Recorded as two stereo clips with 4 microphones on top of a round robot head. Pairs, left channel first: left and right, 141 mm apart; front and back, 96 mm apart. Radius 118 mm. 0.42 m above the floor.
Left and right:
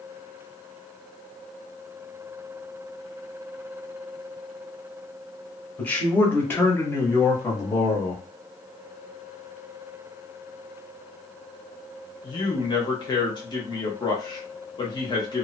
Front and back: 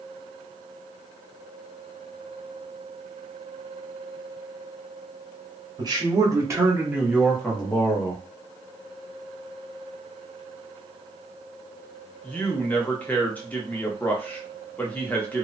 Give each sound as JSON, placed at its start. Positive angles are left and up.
{"t": 5.8, "sound": "a man speaking", "azimuth_deg": 165, "distance_m": 1.3}
{"t": 12.2, "sound": "a man speaking", "azimuth_deg": 60, "distance_m": 0.8}